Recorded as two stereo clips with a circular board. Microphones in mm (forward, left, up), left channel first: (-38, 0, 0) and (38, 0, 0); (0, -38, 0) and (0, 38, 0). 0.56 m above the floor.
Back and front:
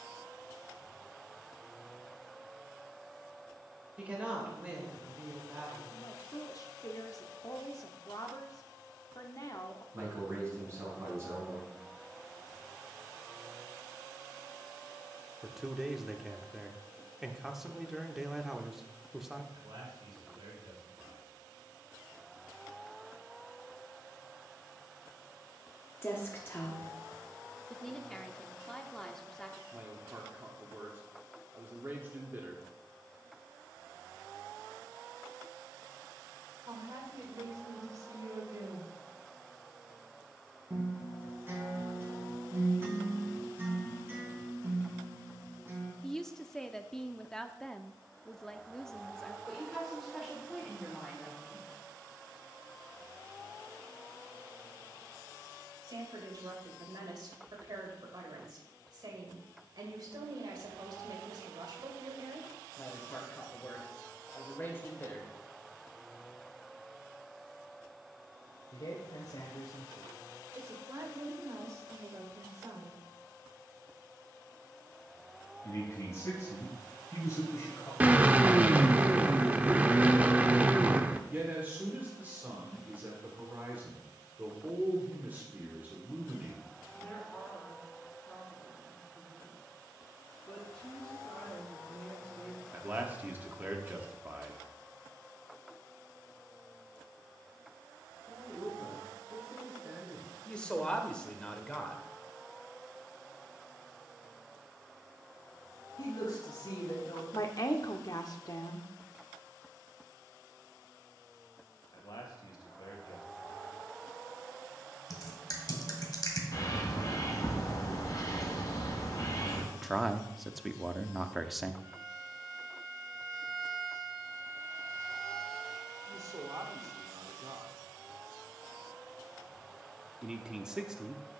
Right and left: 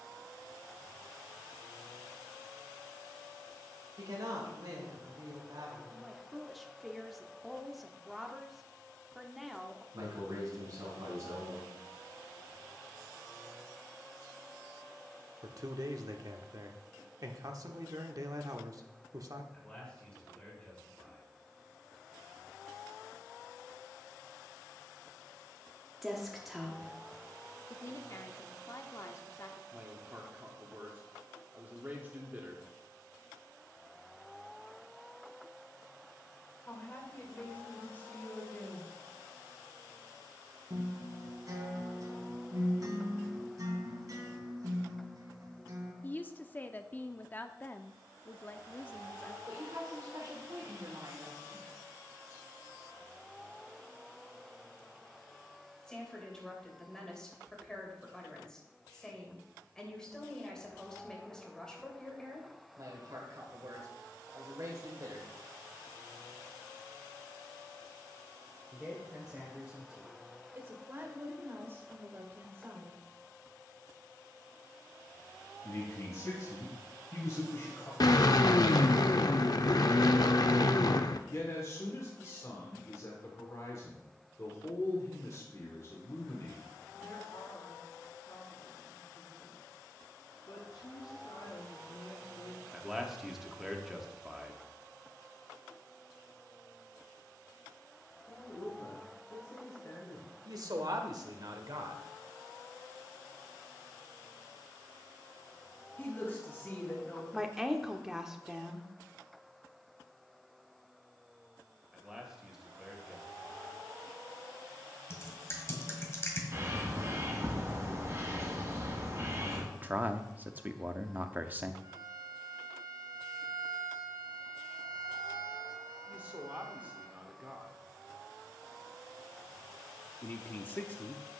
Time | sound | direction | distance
4.0 | a woman speaking | 70° left | 2 m
5.9 | a woman speaking | straight behind | 0.8 m
9.9 | a man speaking | 45° left | 4 m
15.4 | a man speaking | 85° left | 1.0 m
19.5 | a man speaking | 15° right | 5.5 m
26.0 | a woman speaking | 175° left | 1.2 m
27.7 | a woman speaking | 100° right | 1.0 m
29.7 | a man speaking | 40° left | 1.3 m
36.7 | a woman speaking | 30° right | 2.5 m
40.7 | a guitar | 55° left | 3.5 m
46.0 | a woman speaking | 105° right | 0.6 m
49.5 | a woman speaking | 90° left | 2 m
55.9 | a woman speaking | 10° right | 3 m
62.8 | a man speaking | 120° left | 2 m
68.7 | a man speaking | 175° left | 2.0 m
70.5 | a woman speaking | 35° left | 2.0 m
75.6 | a man speaking | 135° right | 2.5 m
78.0 | a drill | 70° right | 0.6 m
81.3 | a man speaking | 60° right | 1.8 m
86.9 | a woman speaking | 105° right | 5 m
92.7 | a man speaking | 10° left | 1.2 m
98.3 | a man speaking | 50° right | 2 m
100.5 | a man speaking | 105° left | 1.5 m
106.0 | a man speaking | 150° right | 4 m
107.3 | a woman speaking | 170° left | 1.0 m
111.9 | a man speaking | 170° left | 2.5 m
115.1 | typing on a keyboard | 145° right | 1.8 m
116.5 | a bird | 140° left | 2 m
119.7 | a man speaking | 85° left | 0.6 m
121.8 | a violin | 55° left | 5.5 m
126.1 | a man speaking | 25° left | 1.5 m
130.2 | a man speaking | 70° right | 0.6 m